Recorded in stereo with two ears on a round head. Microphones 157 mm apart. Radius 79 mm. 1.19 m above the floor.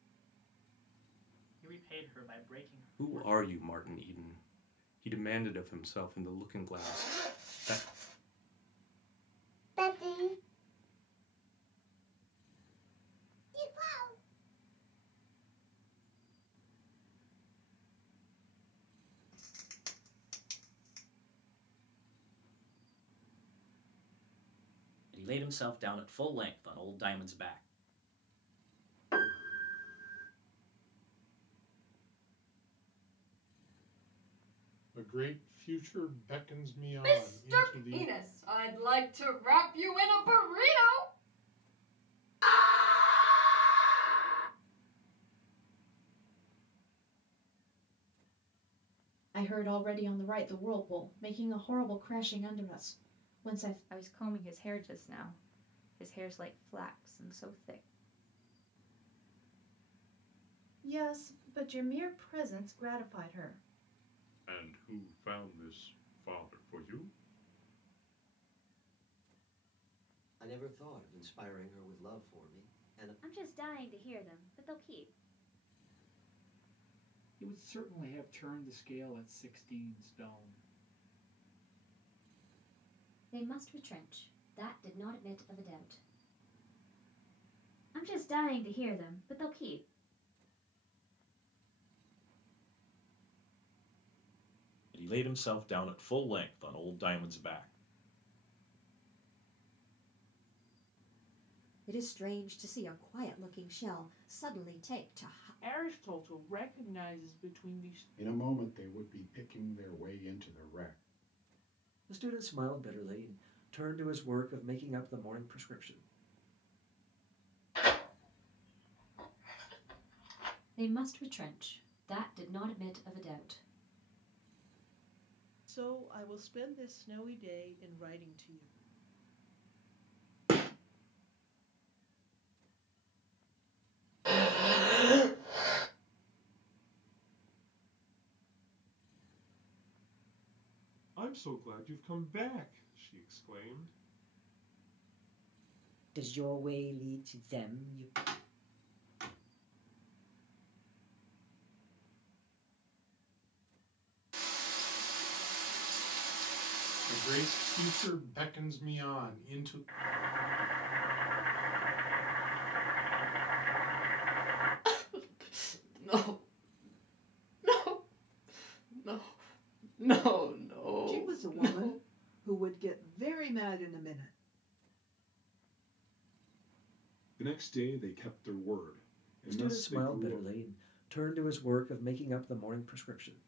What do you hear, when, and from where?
1.6 s a man speaking: 10° right (ahead or behind), 1.7 m
3.0 s a man speaking: 55° left (ahead or behind), 0.5 m
6.8 s a zipper: 15° right (ahead or behind), 1.5 m
9.8 s a child speaking: 5° right (ahead or behind), 0.5 m
13.5 s a child speaking: 80° right, 1.0 m
19.3 s a crack: 25° left (ahead or behind), 1.1 m
25.1 s a man speaking: 60° right (ahead or behind), 0.7 m
29.1 s a piano: 20° left (ahead or behind), 0.8 m
34.9 s a man speaking: 45° left (ahead or behind), 1.0 m
37.0 s a shout: 55° right (ahead or behind), 0.9 m
42.4 s a scream: 80° left, 0.5 m
49.3 s a woman speaking: 45° left (ahead or behind), 1.2 m
53.9 s a woman speaking: 5° left (ahead or behind), 0.7 m
60.8 s a woman speaking: 70° right (ahead or behind), 0.9 m
64.5 s a man speaking: 75° left (ahead or behind), 0.7 m
70.4 s a man speaking: 5° left (ahead or behind), 1.4 m
73.2 s a woman speaking: 10° left (ahead or behind), 0.7 m
77.4 s a man speaking: 45° left (ahead or behind), 1.7 m
83.3 s a woman speaking: 10° left (ahead or behind), 1.0 m
87.9 s a woman speaking: 5° left (ahead or behind), 1.1 m
94.9 s a man speaking: 35° left (ahead or behind), 0.5 m
101.9 s a woman speaking: 20° left (ahead or behind), 0.5 m
105.6 s a woman speaking: 40° left (ahead or behind), 1.1 m
108.2 s a man speaking: 45° left (ahead or behind), 0.7 m
112.1 s a man speaking: 40° right (ahead or behind), 0.8 m
117.8 s tearing paper: 35° left (ahead or behind), 1.8 m
120.8 s a woman speaking: 10° right (ahead or behind), 1.6 m
125.7 s a woman speaking: 50° right (ahead or behind), 0.5 m
130.5 s a gunshot: 35° right (ahead or behind), 1.0 m
134.2 s breathing: 20° right (ahead or behind), 1.1 m
141.2 s a man speaking: 60° right (ahead or behind), 1.2 m
146.2 s a man speaking: 35° right (ahead or behind), 0.5 m
148.2 s a cupboard door: 75° right (ahead or behind), 0.7 m
154.3 s frying: 55° right (ahead or behind), 0.7 m
157.1 s a man speaking: 30° left (ahead or behind), 1.6 m
159.9 s boiling: 10° right (ahead or behind), 1.5 m
164.8 s crying: 5° right (ahead or behind), 0.6 m
171.1 s a woman speaking: 30° right (ahead or behind), 1.0 m
177.4 s a man speaking: 60° left (ahead or behind), 1.1 m
179.5 s a man speaking: 40° left (ahead or behind), 0.5 m